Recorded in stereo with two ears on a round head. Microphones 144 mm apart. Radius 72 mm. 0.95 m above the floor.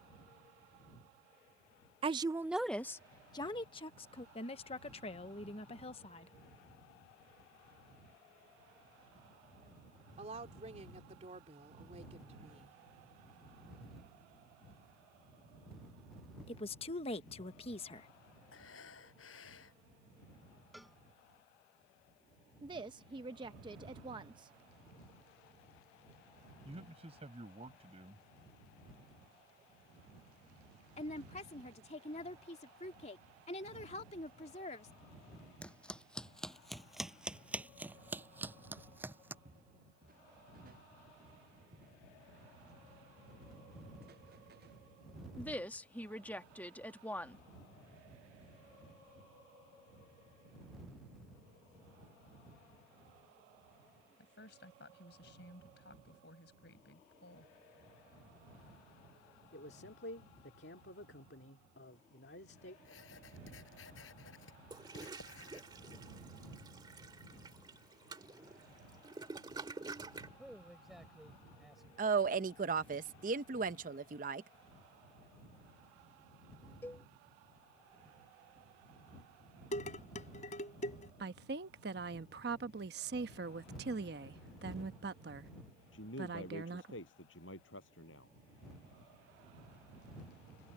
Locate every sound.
2.0 s a woman speaking: 35° right (ahead or behind); by 4.2 s 35° left (ahead or behind)
4.3 s a woman speaking: 35° left (ahead or behind)
10.2 s a woman speaking: 40° right (ahead or behind)
16.5 s a woman speaking: 35° left (ahead or behind)
18.5 s breathing: 85° left
20.7 s a cowbell: centre (ahead or behind)
22.6 s a woman speaking: 25° right (ahead or behind)
26.6 s a man speaking: 40° right (ahead or behind)
31.0 s a woman speaking: 40° left (ahead or behind)
35.6 s footsteps: 5° left (ahead or behind); by 39.4 s 15° right (ahead or behind)
39.5 s footsteps: 55° right (ahead or behind); by 45.3 s 65° right (ahead or behind)
45.4 s a woman speaking: 10° left (ahead or behind)
54.2 s a woman speaking: 70° left (ahead or behind)
59.5 s a man speaking: 70° left (ahead or behind)
62.9 s writing: 90° left
64.7 s a toilet flushing: 25° right (ahead or behind)
70.4 s a man speaking: centre (ahead or behind)
72.0 s a woman speaking: 50° right (ahead or behind)
76.8 s a cowbell: 10° left (ahead or behind)
79.7 s dishes clattering: 45° left (ahead or behind)
81.2 s a woman speaking: 65° right (ahead or behind)
85.9 s a man speaking: 80° left